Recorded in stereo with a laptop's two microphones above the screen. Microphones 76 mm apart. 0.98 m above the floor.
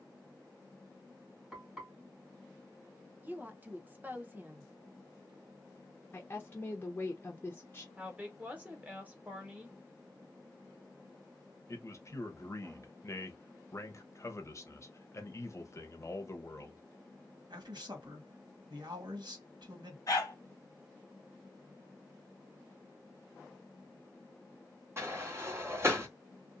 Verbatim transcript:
You ought to expose him. I estimated the weight of this ch- How big was it? Asked Barney. It was pure greed, nay, rank covetousness, an evil thing in all the world. After supper, the hours till midnight.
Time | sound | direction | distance
1.5 | frying | 15° right (ahead or behind) | 1.4 m
3.2 | a woman speaking | 25° right (ahead or behind) | 0.6 m
6.1 | a woman speaking | 25° left (ahead or behind) | 0.6 m
8.0 | a woman speaking | 20° right (ahead or behind) | 1.3 m
11.7 | a man speaking | 40° left (ahead or behind) | 0.9 m
17.5 | a man speaking | 70° right (ahead or behind) | 1.6 m
20.1 | a dog barking | 50° left (ahead or behind) | 1.2 m
25.0 | a sliding door | 35° right (ahead or behind) | 1.2 m